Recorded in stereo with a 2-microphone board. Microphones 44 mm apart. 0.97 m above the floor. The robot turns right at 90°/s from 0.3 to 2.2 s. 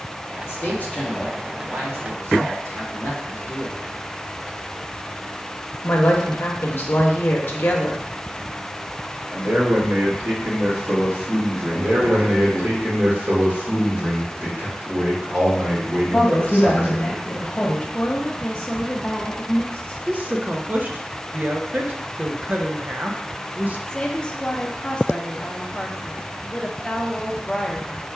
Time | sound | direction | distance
0.5 | a man speaking | 110° left | 1.3 m
5.8 | a woman speaking | 55° left (ahead or behind) | 0.9 m
9.3 | a man speaking | 65° right (ahead or behind) | 1.5 m
11.7 | a man speaking | 55° right (ahead or behind) | 1.4 m
16.1 | a woman speaking | 30° left (ahead or behind) | 1.1 m
17.9 | a woman speaking | 25° left (ahead or behind) | 0.6 m
20.1 | a woman speaking | 40° right (ahead or behind) | 0.6 m
23.9 | a woman speaking | 20° left (ahead or behind) | 0.7 m